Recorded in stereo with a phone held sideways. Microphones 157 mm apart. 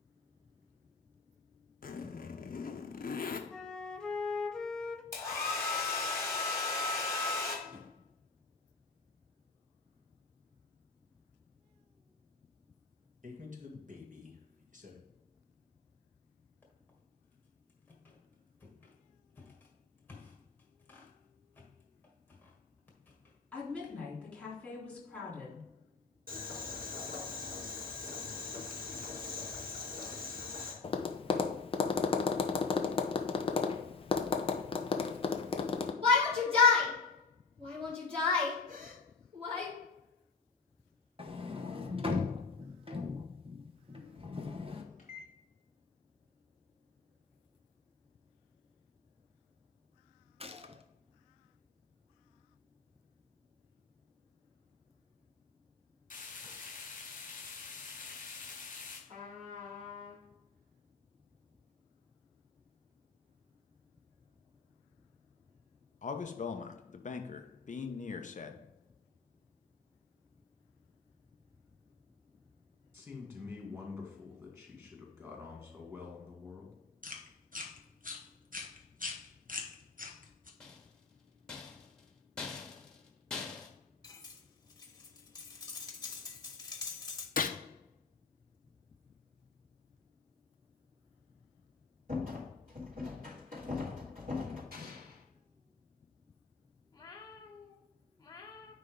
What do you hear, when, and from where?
1.8 s a zipper: 65° left (ahead or behind), 0.8 m
3.5 s a flute: 5° left (ahead or behind), 0.6 m
5.1 s a hair dryer: 20° left (ahead or behind), 3.5 m
7.7 s a drawer: 60° right (ahead or behind), 1.9 m
13.2 s a man speaking: 55° right (ahead or behind), 1.5 m
16.6 s a squeak: 15° left (ahead or behind), 1.7 m
23.5 s a woman speaking: 10° left (ahead or behind), 3.5 m
26.3 s boiling: 65° right (ahead or behind), 3.5 m
30.8 s tapping: 35° left (ahead or behind), 0.7 m
36.0 s a shout: 35° right (ahead or behind), 1.9 m
38.7 s a gasp: 60° right (ahead or behind), 3.5 m
41.2 s a sliding door: 35° right (ahead or behind), 0.9 m
45.0 s a microwave: 55° left (ahead or behind), 1.7 m
50.4 s a gunshot: 40° right (ahead or behind), 0.6 m
56.1 s frying: 55° left (ahead or behind), 3 m
59.1 s a trumpet: 40° right (ahead or behind), 2 m
66.0 s a man speaking: 55° left (ahead or behind), 0.9 m
72.9 s a man speaking: 15° right (ahead or behind), 2 m
77.0 s chewing: 60° right (ahead or behind), 1.0 m
80.6 s a rattle: 5° left (ahead or behind), 1.2 m
84.0 s cutlery clinking: 25° left (ahead or behind), 1.1 m
87.4 s a gunshot: 65° left (ahead or behind), 0.7 m
92.1 s a rattle: 60° right (ahead or behind), 3 m
94.7 s an explosion: 75° right (ahead or behind), 2 m
96.9 s a cat meowing: 20° left (ahead or behind), 1.2 m